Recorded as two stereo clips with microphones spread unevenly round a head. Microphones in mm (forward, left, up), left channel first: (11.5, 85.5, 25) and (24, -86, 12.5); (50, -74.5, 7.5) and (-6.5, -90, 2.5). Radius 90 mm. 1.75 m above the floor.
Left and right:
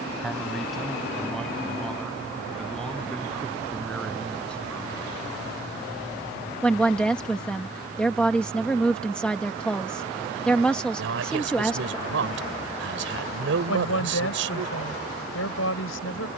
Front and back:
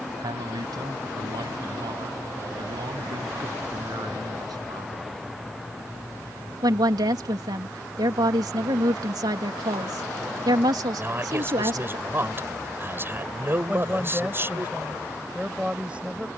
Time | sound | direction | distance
0.2 | a man speaking | 175° right | ?
6.6 | a woman speaking | straight behind | ?
11.0 | a man speaking | 115° right | ?
13.7 | a woman speaking | 110° left | ?